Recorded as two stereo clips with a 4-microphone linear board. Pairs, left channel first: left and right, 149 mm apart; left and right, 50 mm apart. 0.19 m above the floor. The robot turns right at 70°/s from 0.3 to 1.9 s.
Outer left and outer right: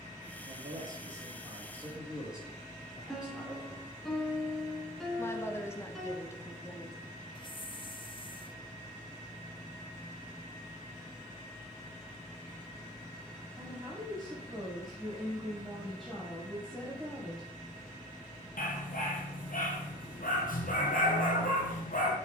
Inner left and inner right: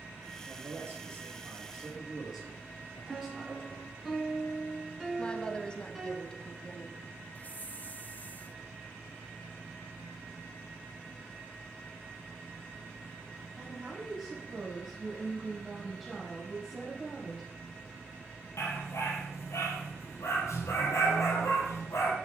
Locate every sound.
0.5 s a man speaking: 110° right, 5 m; by 3.8 s 5° right, 5 m
3.1 s a piano: centre (ahead or behind), 2.5 m
5.2 s a woman speaking: 20° left (ahead or behind), 1.2 m
7.3 s a hiss: 35° left (ahead or behind), 0.6 m
13.6 s a woman speaking: centre (ahead or behind), 5.5 m
18.6 s a dog barking: 80° left, 2.5 m